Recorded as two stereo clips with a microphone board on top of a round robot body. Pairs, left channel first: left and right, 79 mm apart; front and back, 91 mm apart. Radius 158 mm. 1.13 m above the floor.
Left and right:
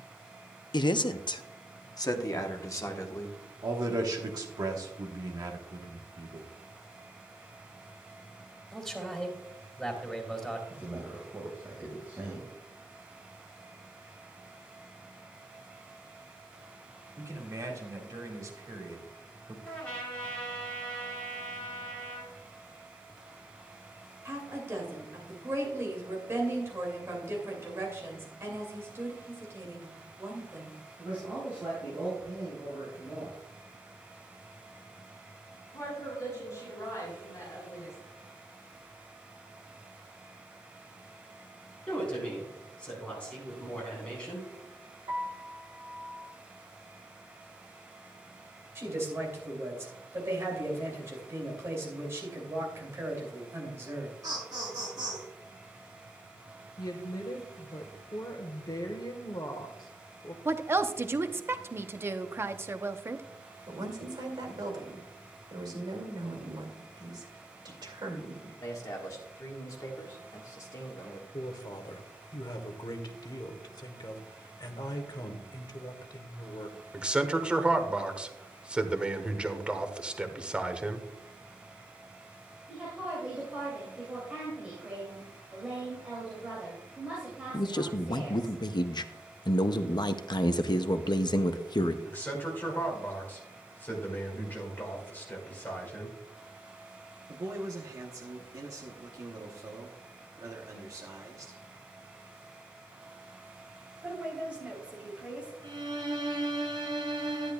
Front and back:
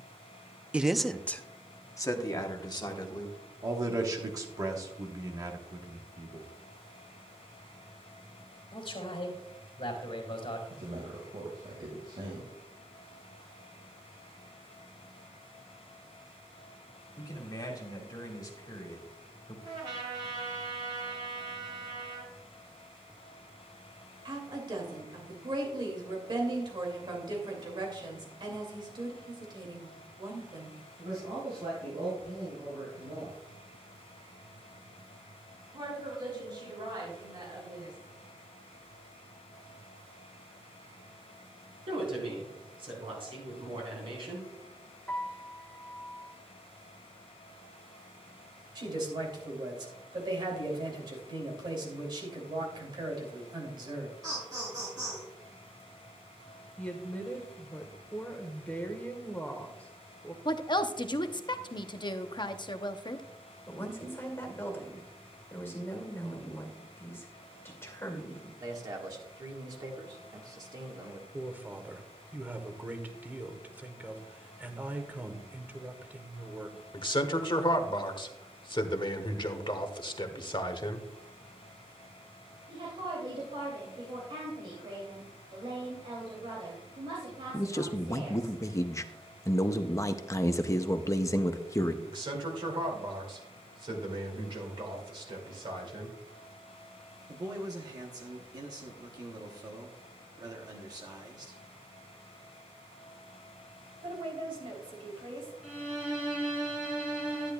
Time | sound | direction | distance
0.7 | a man speaking | 105° left | 0.6 m
3.6 | a man speaking | 130° right | 1.3 m
8.7 | a man speaking | 5° left | 2.5 m
10.7 | a man speaking | 160° right | 1.9 m
17.2 | a man speaking | 45° right | 2 m
19.6 | a trumpet | 165° left | 2.5 m
24.2 | a woman speaking | 145° right | 2.5 m
31.0 | a man speaking | 160° right | 4 m
35.7 | a woman speaking | 145° left | 5 m
41.9 | a woman speaking | 165° left | 4 m
45.1 | a piano | 80° right | 1.0 m
48.8 | a man speaking | 145° right | 3 m
54.2 | laughter | 130° right | 5 m
56.8 | a woman speaking | 75° left | 1.2 m
60.5 | a woman speaking | 30° right | 0.7 m
63.7 | a woman speaking | 65° right | 2.5 m
68.6 | a man speaking | 135° left | 1.7 m
71.3 | a man speaking | 110° left | 1.2 m
76.9 | a man speaking | 15° right | 1.2 m
82.7 | a woman speaking | 165° right | 3 m
87.5 | a man speaking | 55° left | 0.5 m
92.0 | a man speaking | 155° left | 2.5 m
97.3 | a man speaking | 135° right | 1.0 m
104.0 | a woman speaking | 165° right | 3.5 m
105.6 | a violin | 100° right | 3 m